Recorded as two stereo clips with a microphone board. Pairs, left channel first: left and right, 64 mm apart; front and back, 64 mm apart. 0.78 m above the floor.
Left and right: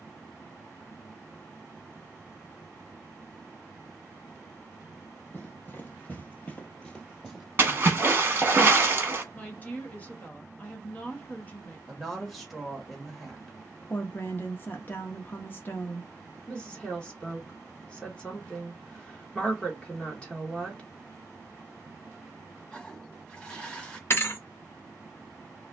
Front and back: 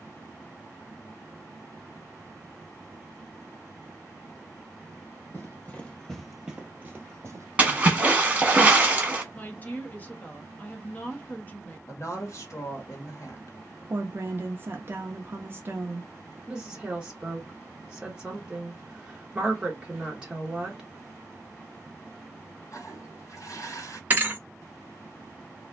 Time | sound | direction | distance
5.3 | running footsteps | 45° left | 1.1 m
7.6 | a splash | 125° right | 0.9 m
9.3 | a woman speaking | 45° left | 0.9 m
11.9 | a woman speaking | 5° left | 1.1 m
13.9 | a woman speaking | 140° left | 0.5 m
16.5 | a woman speaking | 125° left | 0.9 m
22.7 | a toilet flushing | 20° left | 1.2 m
24.1 | a thud | 130° left | 0.6 m